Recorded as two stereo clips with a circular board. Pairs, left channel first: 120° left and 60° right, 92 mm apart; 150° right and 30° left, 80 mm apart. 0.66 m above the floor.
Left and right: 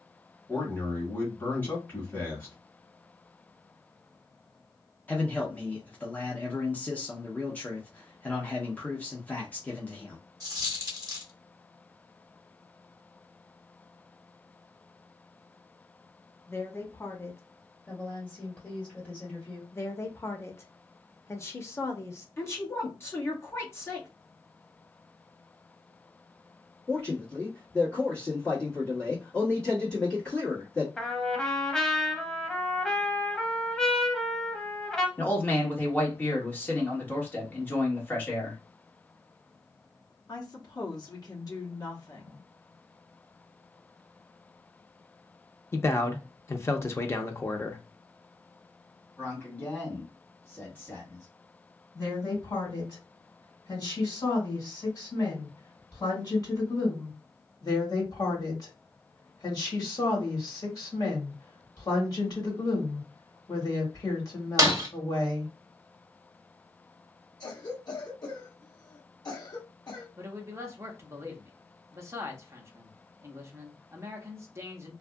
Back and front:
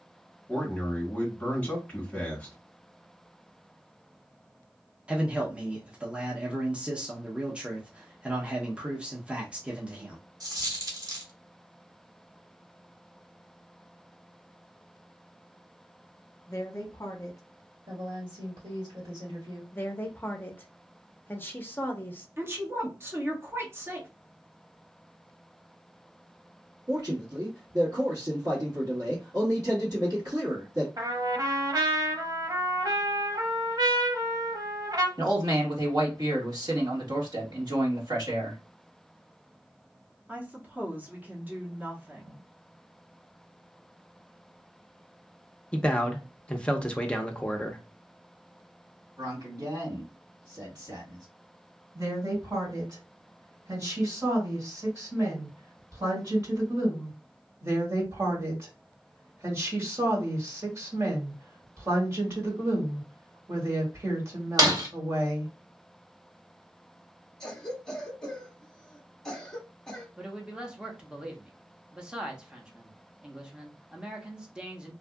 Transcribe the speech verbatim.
Ordinary wood burns up too fast. Heaven help me if the lad ever insists on the real truth and on having proofs and facts given to him. There they parted. Evelyn seemed pleased with his interview. There they parted. And she saw these. And she won't, so you're quite safe. Fortunately, their course in fighting for delay only tended to make it clearer that an old man with a white beard was sitting on the doorstep enjoying the fresh air. I suppose we can do nothing. He bowed and felt his way down the corridor. Drunk again, said Sadness. There they parted, and she saw these six men plunge into the gloom. There they parted, and she saw these six men plunge into the gloom, where they appeared to melt away. But it would be less work to believe me. Besides, Frenchmen, Englishmen, Americans, Danes, and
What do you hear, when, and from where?
0.5 s a man speaking: 155° left, 1.3 m
5.1 s a man speaking: 80° left, 0.7 m
10.4 s a dropped coin: 10° right, 0.8 m
16.5 s a woman speaking: 175° left, 0.8 m
17.9 s a woman speaking: 50° left, 1.6 m
19.7 s a woman speaking: 160° left, 0.6 m
22.4 s a woman speaking: 75° left, 0.9 m
26.9 s a man speaking: 45° left, 1.5 m
31.0 s a trumpet: 40° left, 0.6 m
35.2 s a man speaking: 55° left, 1.3 m
40.3 s a woman speaking: 95° left, 0.9 m
45.7 s a man speaking: 145° left, 0.5 m
49.2 s a man speaking: 55° left, 2 m
52.0 s a woman speaking: 65° left, 1.9 m
57.6 s a woman speaking: 80° left, 1.5 m
64.6 s breaking glass: 5° right, 1.0 m
67.4 s a cough: 130° left, 0.8 m
70.2 s a man speaking: 40° right, 0.7 m